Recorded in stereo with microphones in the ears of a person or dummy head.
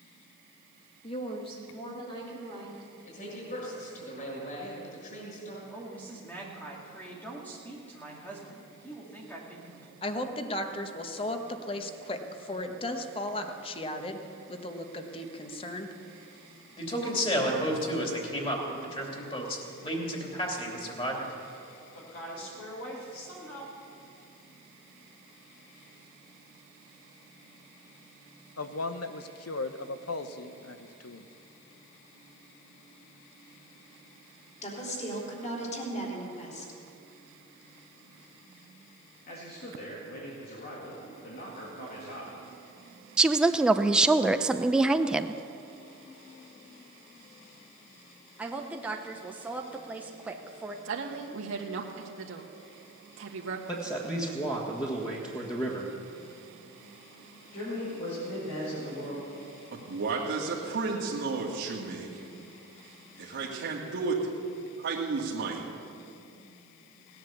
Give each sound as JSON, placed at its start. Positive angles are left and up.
{"t": 1.0, "sound": "a woman speaking", "side_deg": 40, "distance_m": 1.2}
{"t": 3.0, "sound": "a man speaking", "side_deg": 45, "distance_m": 7.0}
{"t": 5.7, "sound": "a woman speaking", "side_deg": 15, "distance_m": 2.5}
{"t": 10.0, "sound": "a woman speaking", "side_deg": 30, "distance_m": 1.1}
{"t": 16.8, "sound": "a man speaking", "side_deg": 25, "distance_m": 3.0}
{"t": 21.9, "sound": "a woman speaking", "side_deg": 80, "distance_m": 4.5}
{"t": 28.6, "sound": "a man speaking", "side_deg": 80, "distance_m": 0.8}
{"t": 34.6, "sound": "a woman speaking", "side_deg": 40, "distance_m": 3.5}
{"t": 39.3, "sound": "a man speaking", "side_deg": 50, "distance_m": 2.0}
{"t": 43.2, "sound": "a woman speaking", "side_deg": -5, "distance_m": 0.5}
{"t": 48.4, "sound": "a woman speaking", "side_deg": -5, "distance_m": 1.0}
{"t": 50.9, "sound": "a woman speaking", "side_deg": -80, "distance_m": 1.5}
{"t": 53.7, "sound": "a man speaking", "side_deg": 20, "distance_m": 1.8}
{"t": 57.5, "sound": "a man speaking", "side_deg": 80, "distance_m": 5.0}
{"t": 59.7, "sound": "a man speaking", "side_deg": -55, "distance_m": 2.0}